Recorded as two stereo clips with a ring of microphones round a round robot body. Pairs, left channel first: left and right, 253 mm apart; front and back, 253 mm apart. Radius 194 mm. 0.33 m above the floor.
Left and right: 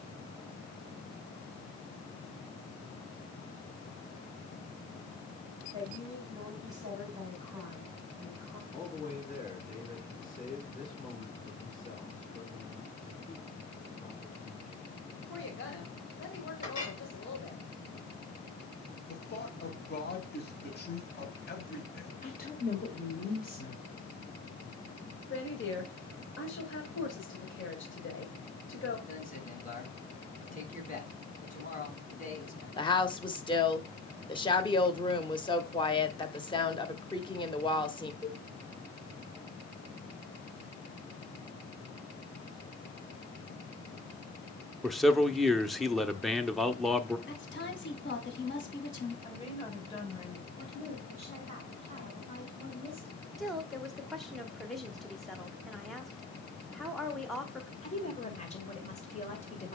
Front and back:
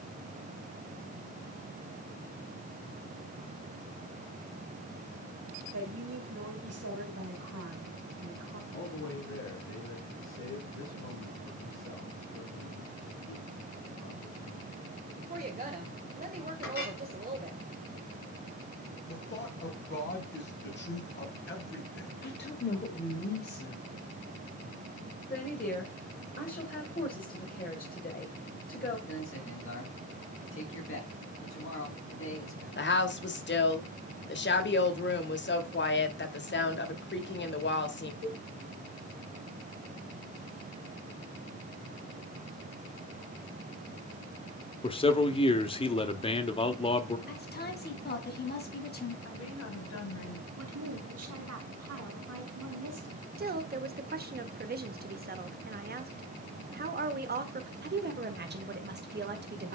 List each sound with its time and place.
5.7 s a woman speaking: 165° right, 3 m
8.7 s a man speaking: 35° left, 5 m
15.2 s a woman speaking: 130° left, 1.6 m
16.6 s a clink: 30° left, 5 m
19.1 s a man speaking: 40° left, 2 m
22.2 s a woman speaking: 40° left, 2 m
25.3 s a woman speaking: 55° left, 1.9 m
29.1 s a man speaking: 35° left, 3.5 m
32.8 s a woman speaking: 25° left, 1.6 m
38.2 s a cowbell: 10° left, 4.5 m
44.8 s a man speaking: straight ahead, 1.0 m
47.3 s a woman speaking: 50° left, 3 m
49.2 s a woman speaking: 20° left, 3.5 m
50.6 s a woman speaking: 160° left, 3.5 m
53.4 s a woman speaking: straight behind, 1.1 m
57.8 s a woman speaking: 150° left, 1.8 m